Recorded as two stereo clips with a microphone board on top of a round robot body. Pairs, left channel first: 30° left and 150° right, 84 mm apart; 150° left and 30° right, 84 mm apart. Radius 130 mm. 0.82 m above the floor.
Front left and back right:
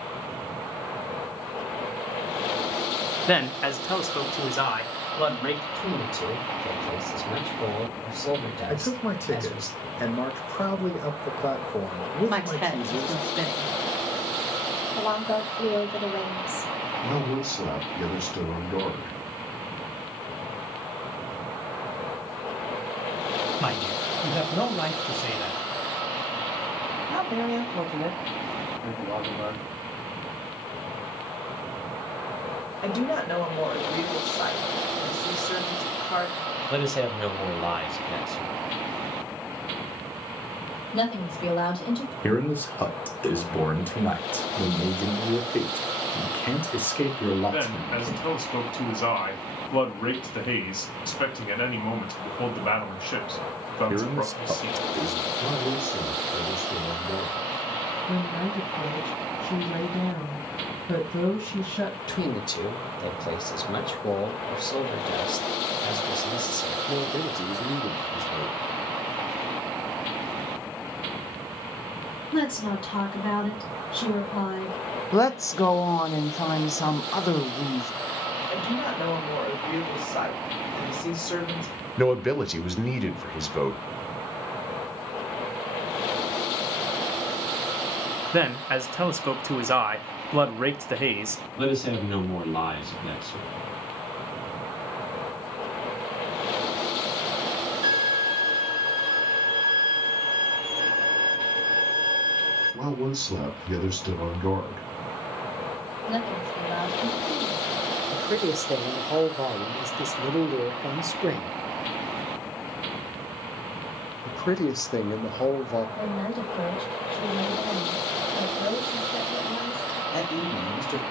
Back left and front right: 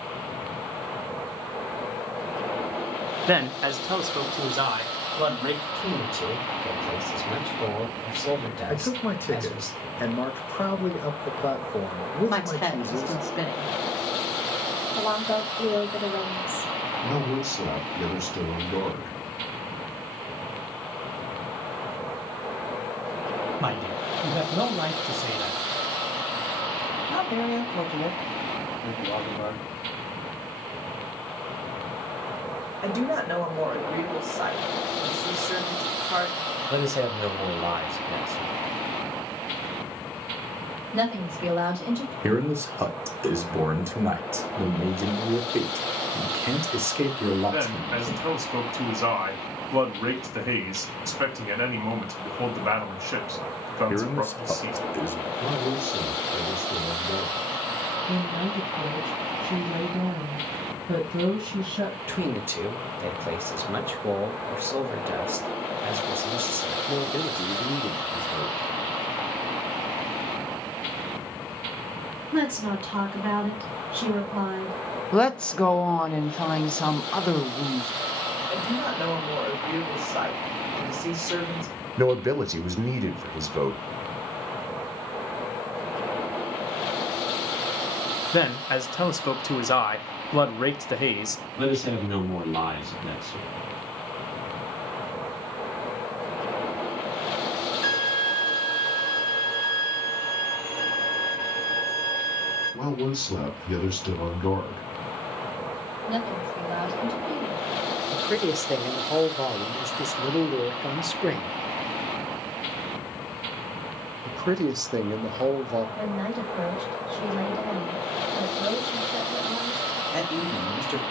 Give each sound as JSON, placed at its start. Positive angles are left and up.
{"t": 3.3, "sound": "a man speaking", "azimuth_deg": -20, "distance_m": 0.5}
{"t": 5.7, "sound": "a man speaking", "azimuth_deg": 60, "distance_m": 1.3}
{"t": 8.7, "sound": "a man speaking", "azimuth_deg": 90, "distance_m": 0.7}
{"t": 12.3, "sound": "a woman speaking", "azimuth_deg": 150, "distance_m": 1.0}
{"t": 15.0, "sound": "a woman speaking", "azimuth_deg": 90, "distance_m": 1.2}
{"t": 17.0, "sound": "a man speaking", "azimuth_deg": 110, "distance_m": 1.3}
{"t": 23.6, "sound": "a man speaking", "azimuth_deg": -35, "distance_m": 1.2}
{"t": 27.1, "sound": "a man speaking", "azimuth_deg": 160, "distance_m": 0.8}
{"t": 32.8, "sound": "a woman speaking", "azimuth_deg": 20, "distance_m": 1.4}
{"t": 36.7, "sound": "a man speaking", "azimuth_deg": -50, "distance_m": 1.0}
{"t": 40.9, "sound": "a woman speaking", "azimuth_deg": 35, "distance_m": 1.8}
{"t": 42.2, "sound": "a man speaking", "azimuth_deg": -10, "distance_m": 1.0}
{"t": 47.5, "sound": "a man speaking", "azimuth_deg": 20, "distance_m": 1.3}
{"t": 53.9, "sound": "a man speaking", "azimuth_deg": -160, "distance_m": 0.6}
{"t": 55.4, "sound": "a man speaking", "azimuth_deg": 95, "distance_m": 1.1}
{"t": 58.1, "sound": "a woman speaking", "azimuth_deg": -25, "distance_m": 1.4}
{"t": 62.1, "sound": "a man speaking", "azimuth_deg": 30, "distance_m": 0.9}
{"t": 66.9, "sound": "a man speaking", "azimuth_deg": -150, "distance_m": 0.7}
{"t": 72.3, "sound": "a woman speaking", "azimuth_deg": 40, "distance_m": 1.9}
{"t": 75.1, "sound": "a woman speaking", "azimuth_deg": 75, "distance_m": 0.5}
{"t": 78.5, "sound": "a woman speaking", "azimuth_deg": 25, "distance_m": 1.9}
{"t": 82.0, "sound": "a man speaking", "azimuth_deg": -65, "distance_m": 0.7}
{"t": 88.3, "sound": "a man speaking", "azimuth_deg": 160, "distance_m": 0.6}
{"t": 91.6, "sound": "a man speaking", "azimuth_deg": 15, "distance_m": 2.0}
{"t": 97.8, "sound": "a violin", "azimuth_deg": -125, "distance_m": 0.7}
{"t": 102.7, "sound": "a man speaking", "azimuth_deg": 170, "distance_m": 1.3}
{"t": 106.1, "sound": "a woman speaking", "azimuth_deg": -15, "distance_m": 1.8}
{"t": 108.1, "sound": "a man speaking", "azimuth_deg": -120, "distance_m": 0.6}
{"t": 114.2, "sound": "a man speaking", "azimuth_deg": 0, "distance_m": 0.5}
{"t": 116.0, "sound": "a woman speaking", "azimuth_deg": 50, "distance_m": 1.5}
{"t": 120.1, "sound": "a man speaking", "azimuth_deg": 50, "distance_m": 1.2}